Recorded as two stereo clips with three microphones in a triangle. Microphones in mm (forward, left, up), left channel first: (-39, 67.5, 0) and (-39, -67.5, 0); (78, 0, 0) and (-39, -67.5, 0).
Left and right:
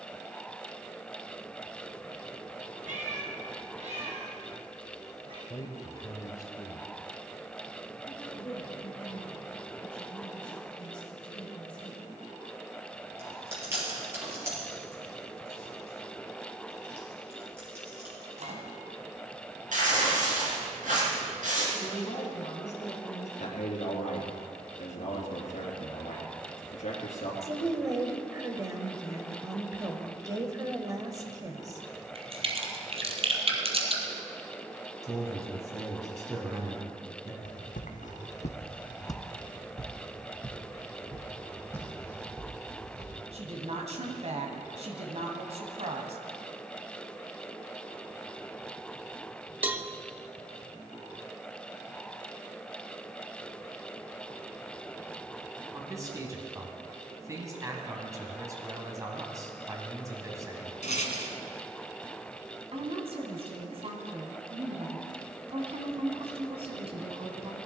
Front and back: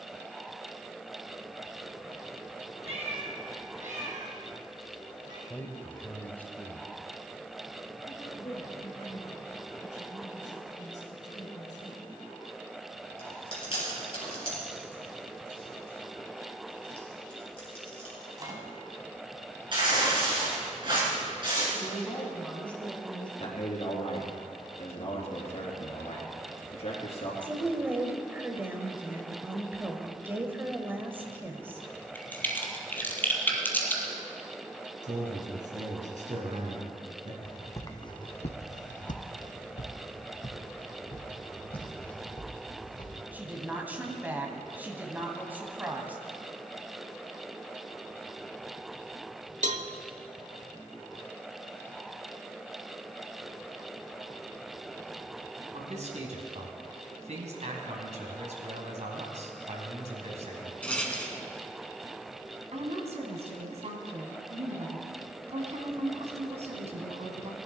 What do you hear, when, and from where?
2.9 s a cat meowing: 110° right, 2 m; by 5.4 s 140° right, 3 m
5.5 s a man speaking: 85° left, 0.9 m
8.1 s a woman speaking: 10° left, 4 m
13.2 s chewing: 20° right, 4.5 m
18.2 s a microwave: 90° right, 2 m
19.7 s tearing paper: 100° right, 4 m
21.7 s a woman speaking: 105° left, 3 m
23.4 s a man speaking: 65° left, 3.5 m
27.4 s a woman speaking: 95° right, 1.2 m
32.1 s a crack: 45° right, 1.6 m
35.0 s a man speaking: 155° right, 3 m
37.4 s footsteps: 105° left, 1.5 m; by 43.2 s 25° right, 4.5 m
43.3 s a woman speaking: 75° right, 1.9 m
49.6 s a cowbell: 165° right, 0.6 m
55.7 s a man speaking: 150° right, 2.5 m
60.8 s a rattle: 110° left, 1.5 m
62.7 s a woman speaking: 125° right, 2.5 m